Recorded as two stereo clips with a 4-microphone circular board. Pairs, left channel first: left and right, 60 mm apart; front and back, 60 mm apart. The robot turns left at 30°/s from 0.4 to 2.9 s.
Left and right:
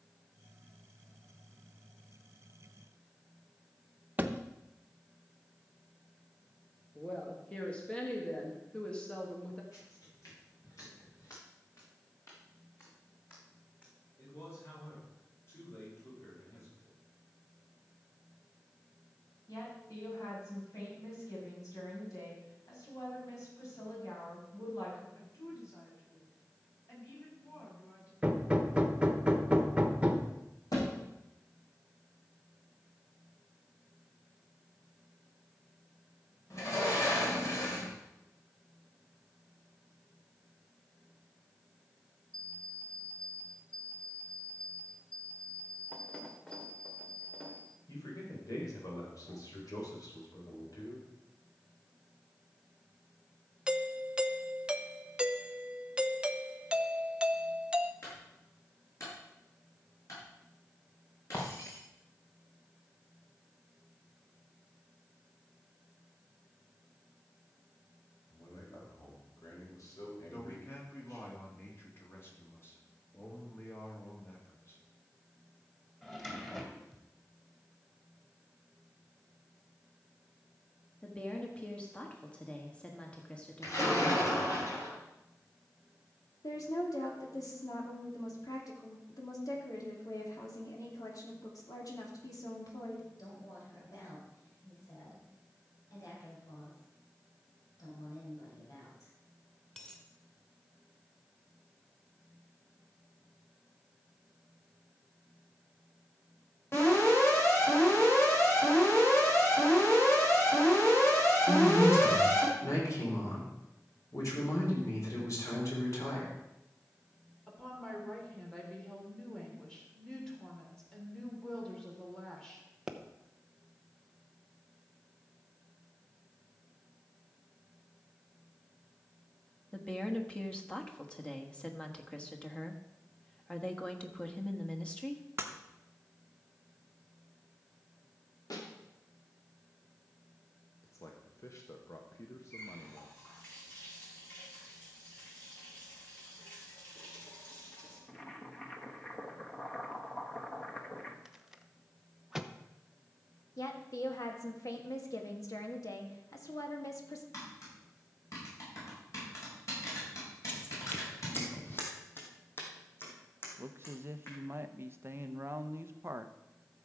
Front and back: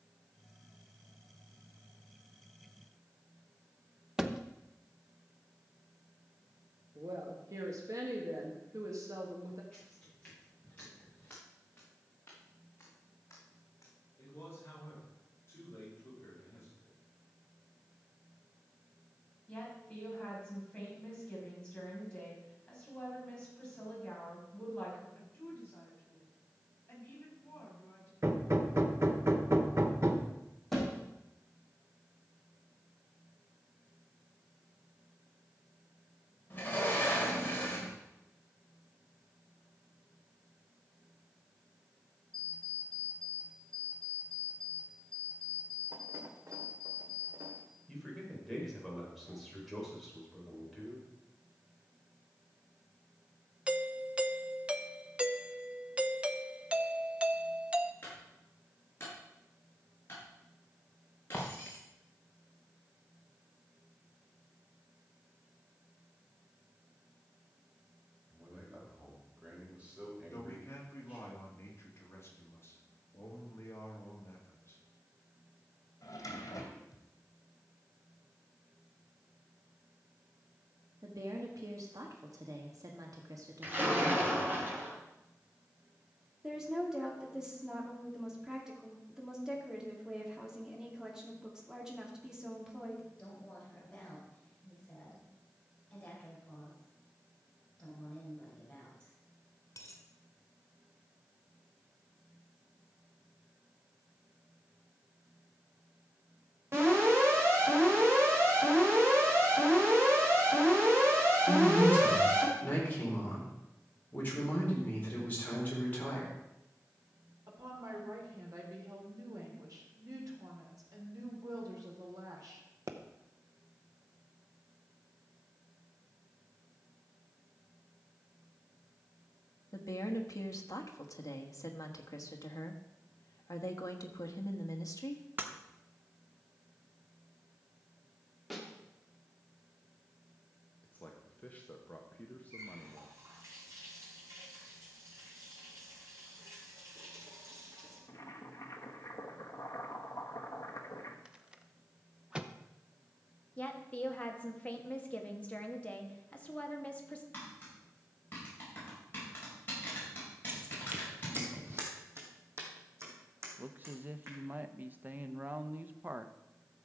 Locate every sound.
4.2 s a thud: 110° right, 0.7 m
7.0 s a woman speaking: 160° left, 1.7 m
9.7 s footsteps: 70° left, 6.5 m; by 13.9 s 20° left, 3 m
14.2 s a man speaking: 45° left, 4.5 m
19.5 s a woman speaking: 70° left, 5.5 m
25.1 s a woman speaking: 55° left, 6 m
28.2 s hammering: 155° right, 1.0 m
30.7 s a thud: 85° left, 5 m
36.5 s a sliding door: 55° left, 3.5 m
42.3 s an alarm clock: 160° left, 1.9 m
47.9 s a man speaking: 90° left, 4 m
53.7 s a doorbell: 140° right, 0.6 m
58.0 s a clunk: 50° left, 7.5 m
61.3 s breaking glass: 60° left, 3.5 m
68.3 s a man speaking: 110° left, 5.5 m
70.3 s a man speaking: 45° left, 2.5 m
76.0 s a drawer: 10° left, 2.5 m
81.0 s a woman speaking: 160° left, 1.3 m
83.6 s a splash: 120° left, 4 m
86.4 s a woman speaking: 100° left, 2.5 m
93.2 s a woman speaking: 70° left, 4.5 m
99.8 s a dropped coin: 10° left, 2 m
106.7 s an alarm: 135° left, 4 m
111.5 s a man speaking: 60° left, 4 m
117.5 s a woman speaking: 165° left, 3.5 m
122.9 s a pop: 165° right, 0.9 m
129.7 s a woman speaking: 15° left, 1.3 m
135.4 s breaking glass: 130° right, 0.9 m
138.5 s a snare drum: 90° left, 2.0 m
140.8 s a man speaking: 60° left, 1.1 m
142.5 s a running tap: 145° left, 6 m
148.1 s boiling: 20° left, 1.3 m
151.2 s a rattle: 155° right, 0.7 m
153.6 s a woman speaking: 65° left, 1.6 m
157.3 s tapping: 55° left, 5.5 m
160.5 s footsteps: 135° left, 1.7 m; by 164.3 s 140° left, 3.5 m
163.6 s a man speaking: 130° right, 0.7 m